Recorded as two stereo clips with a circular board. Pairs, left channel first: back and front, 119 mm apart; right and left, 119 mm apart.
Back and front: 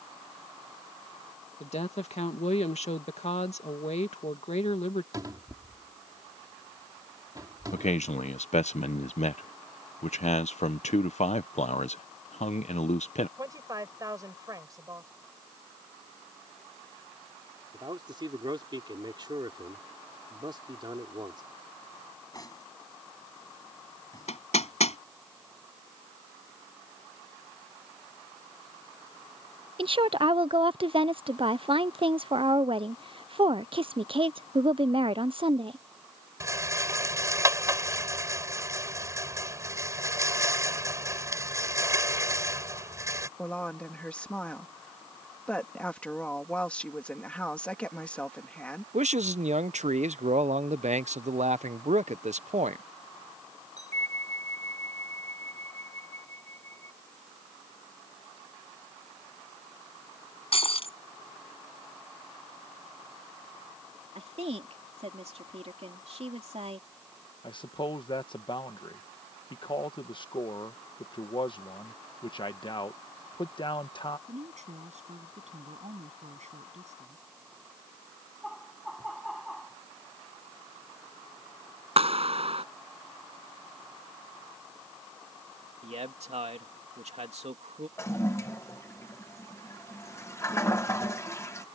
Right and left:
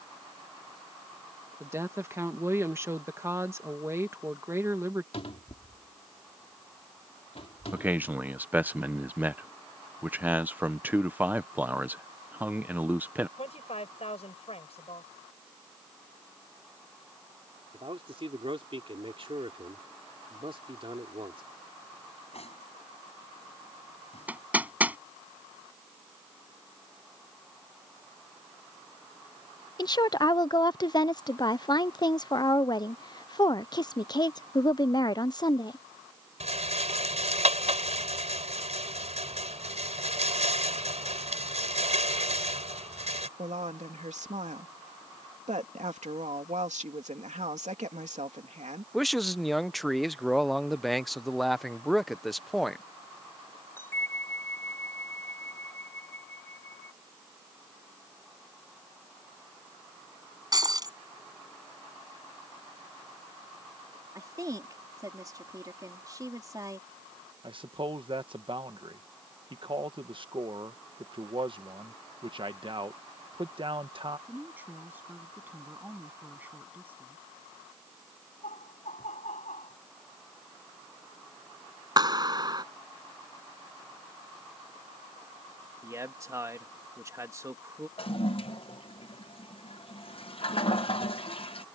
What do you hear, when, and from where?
1.6 s a woman speaking: 160° left
5.1 s a cupboard door: 55° right
7.7 s a man speaking: 165° left
13.4 s a woman speaking: 60° right
17.7 s a man speaking: 50° left
22.3 s cutlery clinking: 120° right
24.3 s hammering: 165° left
29.8 s a woman speaking: 40° right
36.4 s a rattle: 65° left
43.4 s a woman speaking: 100° left
48.9 s a man speaking: straight ahead
53.8 s a bell: 20° right
60.5 s breaking glass: 145° left
64.2 s a woman speaking: 30° left
67.4 s a man speaking: 135° left
74.3 s a woman speaking: 15° left
78.4 s laughter: 90° right
82.0 s a clap: 35° left
85.8 s a man speaking: 25° left
88.0 s a toilet flushing: 115° right